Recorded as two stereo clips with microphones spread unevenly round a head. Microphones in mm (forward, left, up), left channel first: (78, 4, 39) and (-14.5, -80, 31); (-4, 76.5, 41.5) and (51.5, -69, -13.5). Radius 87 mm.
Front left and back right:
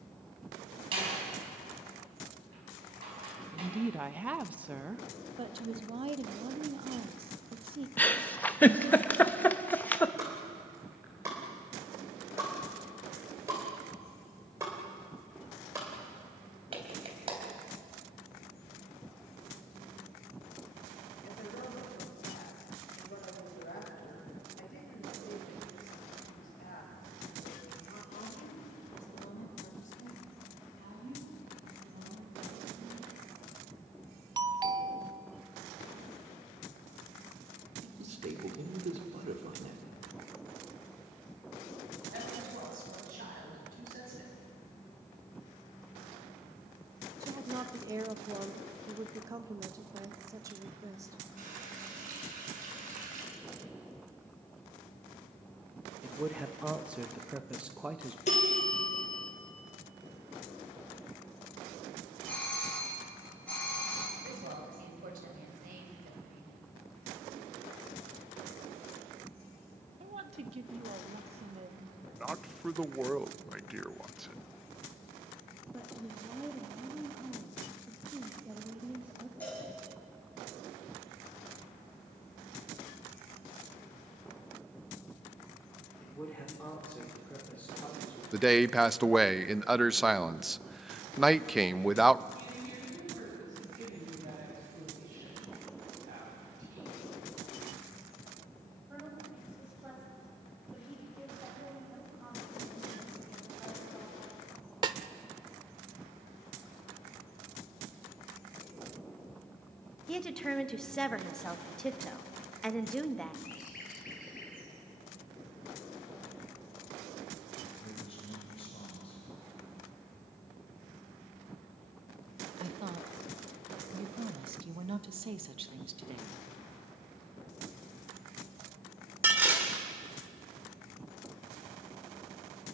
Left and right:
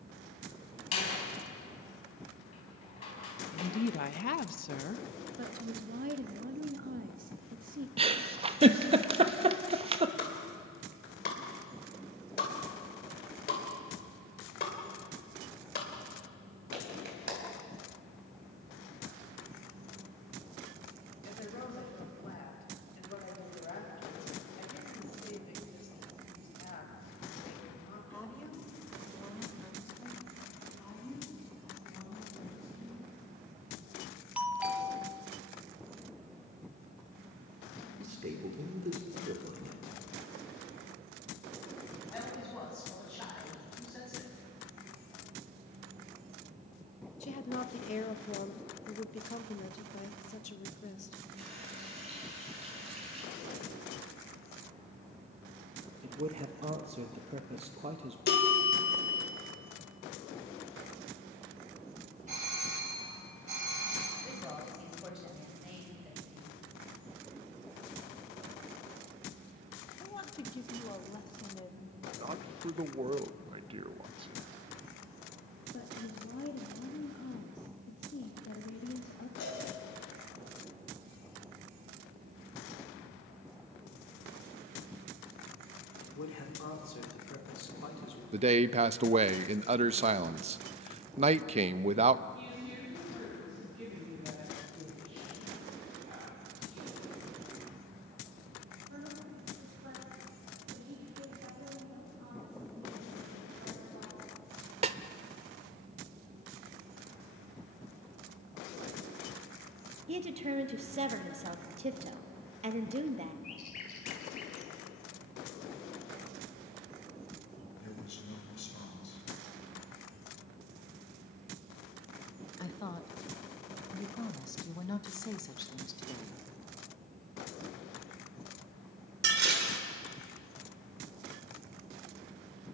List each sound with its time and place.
0.9 s a door slam: 165° left, 5 m
3.5 s a woman speaking: 150° left, 0.5 m
5.4 s a woman speaking: 95° right, 1.1 m
8.0 s a giggle: 35° right, 1.0 m
10.2 s a pop: 150° left, 3.5 m
16.7 s a clap: 95° right, 4 m
21.2 s a woman speaking: 75° left, 5.5 m
28.1 s a woman speaking: 30° left, 3.5 m
30.8 s a woman speaking: 160° right, 8.5 m
34.4 s a doorbell: 120° right, 0.8 m
37.8 s a man speaking: 115° right, 2 m
42.1 s a man speaking: 165° right, 7 m
47.2 s a woman speaking: 165° left, 1.1 m
51.4 s a running tap: 125° right, 6 m
56.0 s a man speaking: 60° right, 1.0 m
58.3 s a bell: 85° left, 3 m
62.3 s a doorbell: 35° right, 6 m
64.2 s a woman speaking: 155° right, 5 m
70.0 s a woman speaking: straight behind, 1.1 m
72.1 s a man speaking: 55° right, 0.7 m
75.7 s a woman speaking: 145° left, 1.3 m
79.4 s a cowbell: 125° left, 9.5 m
86.0 s a man speaking: 120° left, 3.5 m
88.3 s a man speaking: 50° right, 0.5 m
92.3 s a woman speaking: 130° right, 6 m
98.9 s a woman speaking: 60° right, 5.5 m
104.8 s a snare drum: 125° right, 0.6 m
110.1 s a woman speaking: 45° right, 1.5 m
113.4 s a bird: 80° left, 4.5 m
117.8 s a man speaking: 95° left, 3.5 m
122.6 s a woman speaking: 175° right, 0.9 m
129.2 s dishes clattering: 65° right, 2.5 m